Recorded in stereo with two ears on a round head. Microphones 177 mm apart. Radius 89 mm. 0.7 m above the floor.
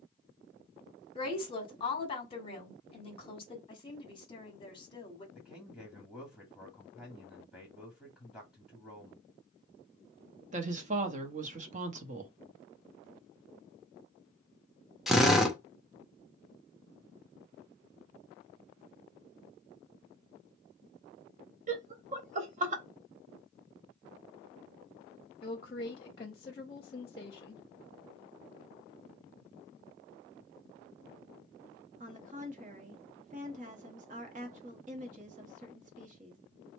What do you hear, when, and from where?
1.1 s a woman speaking: 25° left (ahead or behind), 1.3 m
3.7 s a woman speaking: 25° left (ahead or behind), 1.4 m
5.3 s a man speaking: 5° right (ahead or behind), 1.6 m
10.5 s a woman speaking: 40° right (ahead or behind), 0.7 m
15.1 s a drill: centre (ahead or behind), 0.7 m
21.7 s laughter: 40° right (ahead or behind), 0.6 m
25.4 s a woman speaking: 25° left (ahead or behind), 0.7 m
32.0 s a woman speaking: 40° right (ahead or behind), 1.0 m